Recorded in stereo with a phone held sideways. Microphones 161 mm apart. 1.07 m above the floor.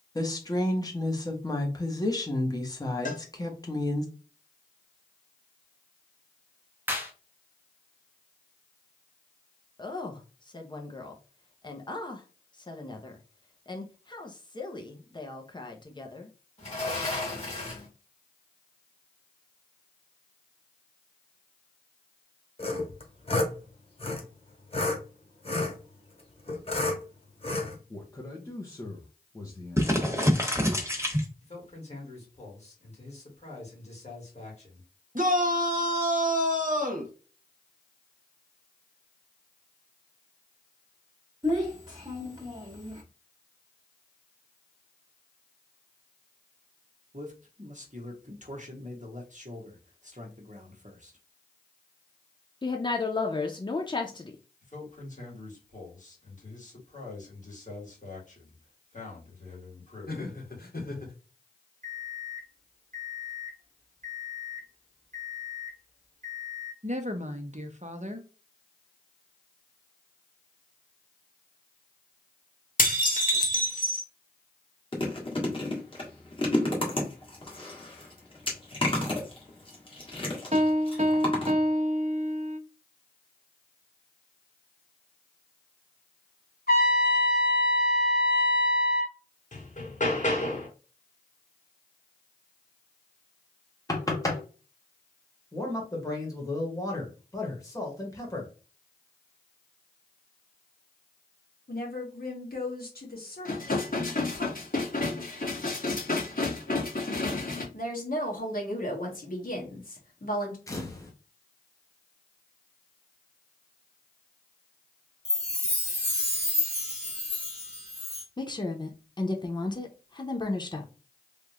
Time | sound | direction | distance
0.1 | a woman speaking | 20° left (ahead or behind) | 1.0 m
3.0 | a cowbell | 55° left (ahead or behind) | 0.6 m
6.9 | a clap | 10° right (ahead or behind) | 0.8 m
9.8 | a woman speaking | 25° left (ahead or behind) | 0.8 m
16.6 | a sliding door | 40° left (ahead or behind) | 2 m
22.6 | sawing | 40° left (ahead or behind) | 1.0 m
27.9 | a man speaking | 20° left (ahead or behind) | 0.8 m
29.8 | crumpling | 15° right (ahead or behind) | 0.8 m
31.4 | a man speaking | 40° left (ahead or behind) | 2 m
35.1 | a shout | 55° right (ahead or behind) | 1.2 m
41.4 | a child speaking | 25° right (ahead or behind) | 0.9 m
47.1 | a man speaking | 50° right (ahead or behind) | 1.1 m
52.6 | a woman speaking | 30° left (ahead or behind) | 0.5 m
54.6 | a man speaking | 50° left (ahead or behind) | 2 m
60.1 | laughter | 70° left (ahead or behind) | 1.8 m
61.8 | an alarm clock | 55° right (ahead or behind) | 1.2 m
66.8 | a woman speaking | 50° right (ahead or behind) | 0.6 m
72.8 | dishes clattering | 55° left (ahead or behind) | 0.8 m
74.9 | chewing | 30° left (ahead or behind) | 1.4 m
80.5 | a piano | 45° right (ahead or behind) | 0.5 m
86.7 | a trumpet | 80° left | 1.5 m
89.5 | hammering | 50° left (ahead or behind) | 1.0 m
93.9 | knocking | 20° left (ahead or behind) | 1.1 m
95.5 | a man speaking | 20° left (ahead or behind) | 1.5 m
101.7 | a woman speaking | 70° left (ahead or behind) | 1.5 m
103.5 | dishes clattering | 60° left (ahead or behind) | 1.7 m
107.7 | a woman speaking | 60° left (ahead or behind) | 1.3 m
110.7 | a camera shutter | 20° left (ahead or behind) | 0.9 m
115.2 | a chime | 40° left (ahead or behind) | 1.3 m
118.4 | a woman speaking | 30° left (ahead or behind) | 0.6 m